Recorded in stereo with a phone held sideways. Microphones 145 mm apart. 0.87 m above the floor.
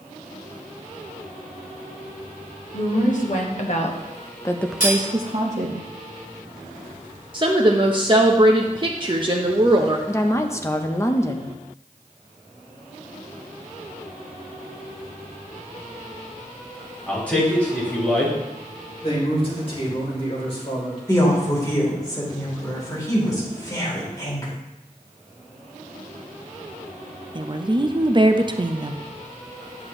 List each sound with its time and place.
2.7 s a woman speaking: 60° left (ahead or behind), 1.9 m; by 5.8 s 60° right (ahead or behind), 1.1 m
4.8 s cutlery clinking: 70° left (ahead or behind), 2.0 m
7.3 s a woman speaking: 35° right (ahead or behind), 0.6 m
10.1 s a woman speaking: 20° left (ahead or behind), 0.6 m
17.1 s a man speaking: 10° left (ahead or behind), 3.5 m
19.0 s a man speaking: 40° left (ahead or behind), 3.5 m
21.1 s a woman speaking: 25° left (ahead or behind), 3 m
27.4 s a woman speaking: 30° right (ahead or behind), 0.5 m